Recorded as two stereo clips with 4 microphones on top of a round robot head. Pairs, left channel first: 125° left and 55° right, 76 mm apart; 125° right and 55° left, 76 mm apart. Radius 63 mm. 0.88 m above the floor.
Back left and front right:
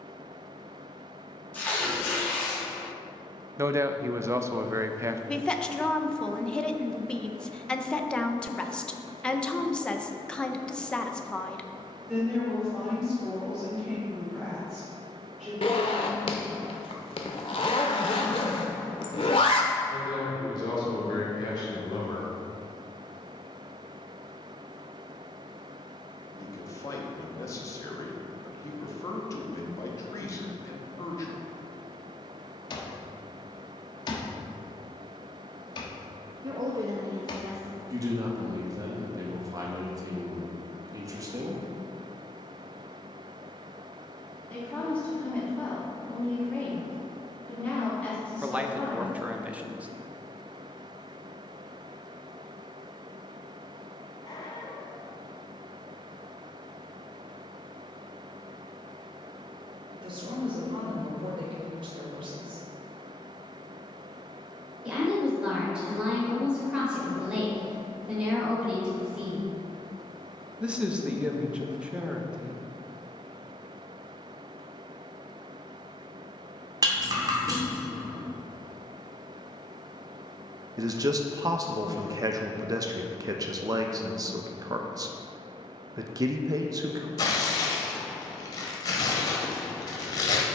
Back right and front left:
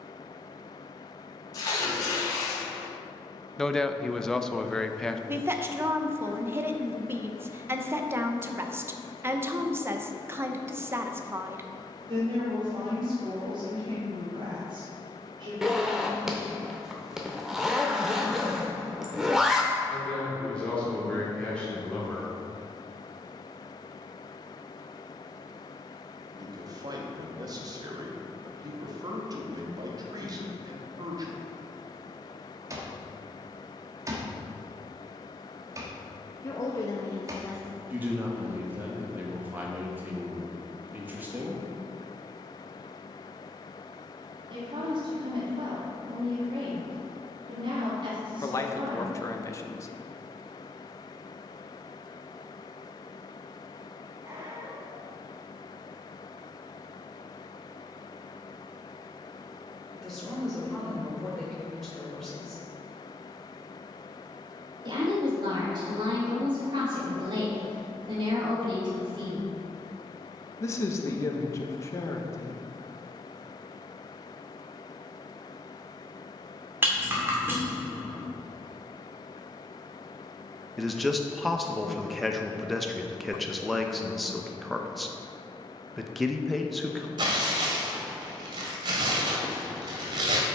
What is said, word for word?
No doubt he was also a very We passionate. fetched an armful and hid it in the weeds and sat down to rest, and Tom says, kind of dissatisfied. Then there were flying squirrels and kangaroo rats. Jake No doubt he was also a very passionate lover. He could fight when necessary, but he preferred to win by treason and perjury. You're older than I am, Sebastian. You do not believe then that they will find anything interesting? They promised to come at twelve, only it rained. But now, as it is For life so and dwarfed her ambitions. The storm was upon them before they could reach their horses. The island was large and lying almost across it was the lake, the narrow opening to the sea. This is the image of charity. It is just possible for the casual pedestrian to catch his legs in the silky carpets. But giddy pates who come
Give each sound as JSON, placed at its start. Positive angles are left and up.
{"t": 1.5, "sound": "tearing paper", "azimuth_deg": -165, "distance_m": 2.5}
{"t": 3.6, "sound": "a man speaking", "azimuth_deg": -50, "distance_m": 0.5}
{"t": 5.3, "sound": "a woman speaking", "azimuth_deg": 60, "distance_m": 0.8}
{"t": 12.1, "sound": "a woman speaking", "azimuth_deg": 30, "distance_m": 2.5}
{"t": 15.6, "sound": "a zipper", "azimuth_deg": 135, "distance_m": 0.6}
{"t": 19.9, "sound": "a man speaking", "azimuth_deg": 155, "distance_m": 2.5}
{"t": 26.4, "sound": "a man speaking", "azimuth_deg": 80, "distance_m": 1.4}
{"t": 32.7, "sound": "an alarm clock", "azimuth_deg": 100, "distance_m": 1.1}
{"t": 36.4, "sound": "a woman speaking", "azimuth_deg": -85, "distance_m": 0.8}
{"t": 37.9, "sound": "a man speaking", "azimuth_deg": -15, "distance_m": 1.1}
{"t": 44.5, "sound": "a woman speaking", "azimuth_deg": 55, "distance_m": 1.6}
{"t": 48.4, "sound": "a man speaking", "azimuth_deg": -115, "distance_m": 0.9}
{"t": 54.3, "sound": "a squeak", "azimuth_deg": 100, "distance_m": 0.9}
{"t": 59.9, "sound": "a woman speaking", "azimuth_deg": -40, "distance_m": 3.0}
{"t": 64.8, "sound": "a woman speaking", "azimuth_deg": 25, "distance_m": 3.0}
{"t": 70.6, "sound": "a man speaking", "azimuth_deg": -120, "distance_m": 1.0}
{"t": 76.8, "sound": "a rattle", "azimuth_deg": -10, "distance_m": 1.8}
{"t": 80.8, "sound": "a man speaking", "azimuth_deg": -40, "distance_m": 0.6}
{"t": 87.2, "sound": "tearing paper", "azimuth_deg": 80, "distance_m": 1.5}